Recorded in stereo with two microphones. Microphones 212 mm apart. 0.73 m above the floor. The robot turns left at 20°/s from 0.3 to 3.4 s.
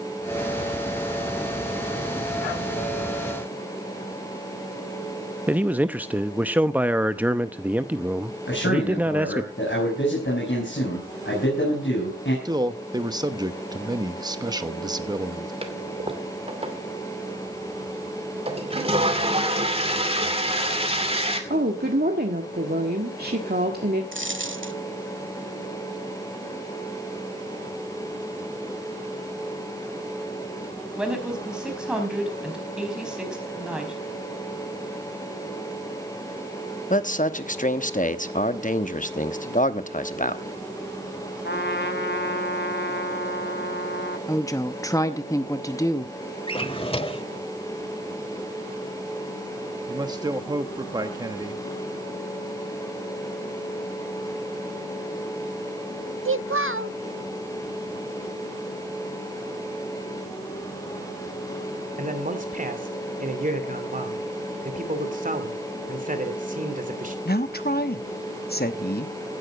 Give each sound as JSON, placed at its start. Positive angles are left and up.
{"t": 5.5, "sound": "a man speaking", "side_deg": -10, "distance_m": 0.6}
{"t": 8.5, "sound": "a man speaking", "side_deg": 60, "distance_m": 5.5}
{"t": 12.4, "sound": "a man speaking", "side_deg": -20, "distance_m": 0.9}
{"t": 15.6, "sound": "a toilet flushing", "side_deg": -30, "distance_m": 2.5}
{"t": 21.5, "sound": "a woman speaking", "side_deg": -50, "distance_m": 1.7}
{"t": 24.1, "sound": "a dropped coin", "side_deg": -65, "distance_m": 1.2}
{"t": 31.0, "sound": "a woman speaking", "side_deg": -5, "distance_m": 4.5}
{"t": 36.9, "sound": "a man speaking", "side_deg": 40, "distance_m": 0.9}
{"t": 41.4, "sound": "a trumpet", "side_deg": 55, "distance_m": 1.3}
{"t": 44.3, "sound": "a woman speaking", "side_deg": 15, "distance_m": 0.8}
{"t": 46.5, "sound": "a drawer", "side_deg": 25, "distance_m": 1.0}
{"t": 49.9, "sound": "a man speaking", "side_deg": -20, "distance_m": 0.9}
{"t": 56.2, "sound": "a child speaking", "side_deg": -75, "distance_m": 0.6}
{"t": 62.0, "sound": "a man speaking", "side_deg": -40, "distance_m": 2.5}
{"t": 67.2, "sound": "a woman speaking", "side_deg": 50, "distance_m": 1.0}